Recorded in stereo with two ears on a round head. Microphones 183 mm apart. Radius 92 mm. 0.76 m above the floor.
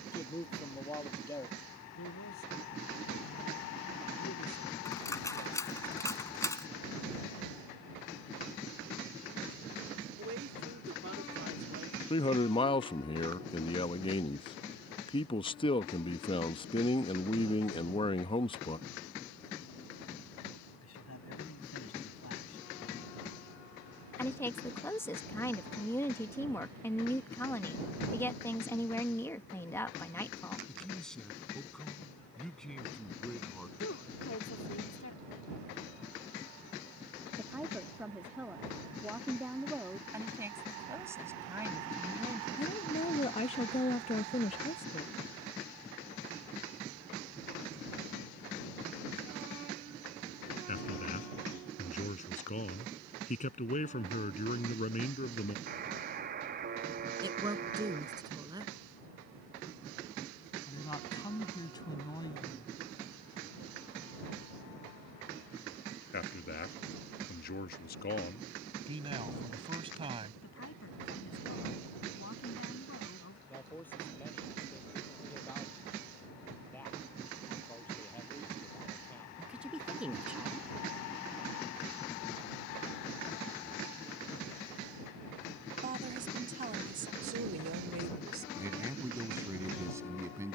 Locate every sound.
0.1 s a man speaking: 15° left (ahead or behind)
2.0 s a man speaking: 75° left (ahead or behind)
4.8 s a dropped coin: 15° left (ahead or behind)
10.2 s a woman speaking: 60° right (ahead or behind)
12.1 s a man speaking: 25° left (ahead or behind)
20.8 s a man speaking: 80° left
24.2 s a woman speaking: 10° left (ahead or behind)
30.7 s a man speaking: 5° left (ahead or behind)
33.8 s a woman speaking: 70° left (ahead or behind)
37.4 s a woman speaking: 10° right (ahead or behind)
40.1 s a woman speaking: 15° right (ahead or behind)
42.6 s a woman speaking: 30° left (ahead or behind)
50.7 s a man speaking: 35° left (ahead or behind)
55.7 s a buzzer: 45° right (ahead or behind)
57.2 s a woman speaking: 20° right (ahead or behind)
60.7 s a woman speaking: 20° left (ahead or behind)
66.1 s a man speaking: 50° left (ahead or behind)
68.9 s a man speaking: 25° right (ahead or behind)
70.4 s a woman speaking: 65° left (ahead or behind)
73.5 s a man speaking: 10° left (ahead or behind)
79.4 s a woman speaking: 5° right (ahead or behind)
85.8 s a woman speaking: 40° right (ahead or behind)
87.2 s a woman speaking: 70° right (ahead or behind)
88.5 s a man speaking: 15° right (ahead or behind)